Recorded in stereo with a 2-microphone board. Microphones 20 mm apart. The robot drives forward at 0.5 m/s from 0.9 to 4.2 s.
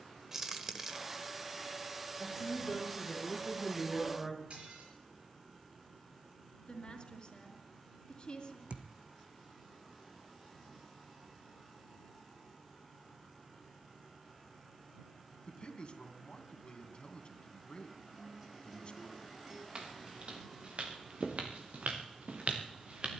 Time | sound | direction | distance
0.3 | a crack | 20° right (ahead or behind) | 1.2 m
2.2 | a woman speaking | 5° left (ahead or behind) | 5.5 m
4.5 | dishes clattering | 60° right (ahead or behind) | 4.5 m
6.7 | a woman speaking | 45° left (ahead or behind) | 3 m
8.7 | a thud | 75° right (ahead or behind) | 1.1 m
15.5 | a man speaking | 50° left (ahead or behind) | 2.5 m
18.2 | a guitar | 25° right (ahead or behind) | 3 m
19.8 | footsteps | 55° right (ahead or behind) | 4.5 m